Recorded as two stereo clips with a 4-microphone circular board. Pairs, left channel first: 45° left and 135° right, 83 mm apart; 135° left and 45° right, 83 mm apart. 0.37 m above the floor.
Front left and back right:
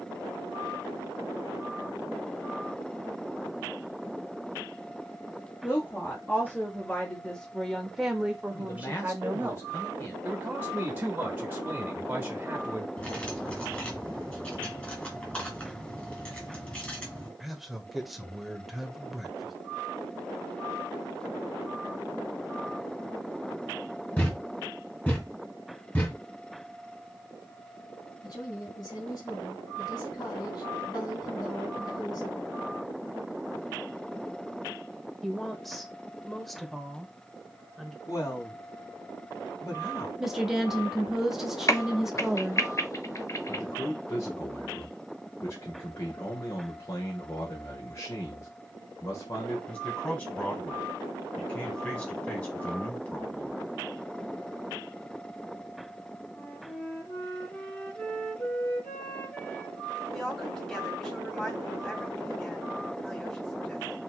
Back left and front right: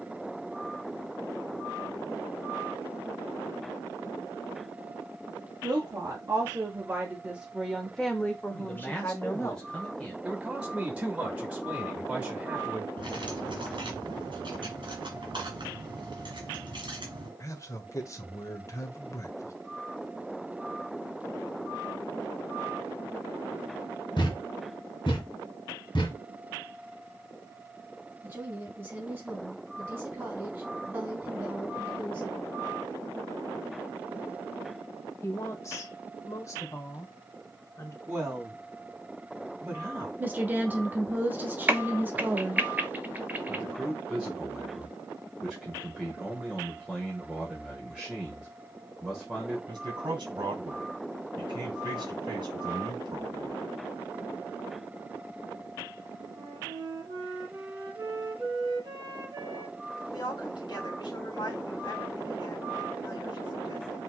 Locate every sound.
5.6 s a woman speaking: 10° right, 1.8 m; by 9.6 s 175° left, 1.6 m
8.6 s a man speaking: 65° left, 1.1 m
10.2 s a man speaking: 100° right, 0.9 m
13.0 s cutlery clinking: 25° right, 2.5 m
17.4 s a man speaking: 135° left, 1.0 m
24.2 s a thud: 115° left, 2 m
28.2 s a woman speaking: 15° left, 4 m
35.2 s a woman speaking: 130° left, 1.2 m
38.1 s a woman speaking: 5° left, 2.5 m
40.2 s a woman speaking: 55° right, 0.9 m
41.7 s a crack: 15° left, 0.7 m
43.5 s a man speaking: 30° left, 1.6 m
49.7 s a man speaking: 25° right, 2.5 m
56.3 s a flute: 20° right, 3 m
60.0 s a woman speaking: 130° left, 2 m